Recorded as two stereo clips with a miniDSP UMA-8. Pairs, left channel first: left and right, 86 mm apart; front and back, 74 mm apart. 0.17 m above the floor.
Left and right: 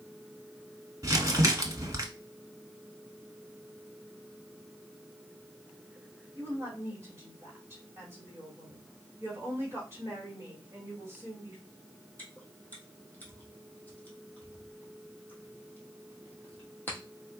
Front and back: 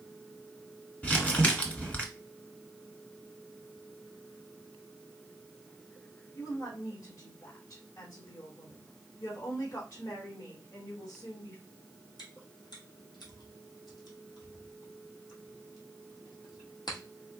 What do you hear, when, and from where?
1.0 s crumpling: 60° right, 1.2 m
6.3 s a woman speaking: 35° right, 3.5 m
12.2 s chewing: 20° left, 2 m